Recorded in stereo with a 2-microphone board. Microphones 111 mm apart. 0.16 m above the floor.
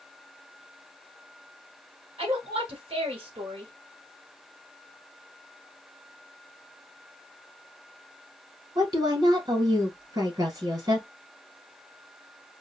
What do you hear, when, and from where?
2.2 s a woman speaking: 60° right (ahead or behind), 2.5 m
8.8 s a woman speaking: 40° right (ahead or behind), 3 m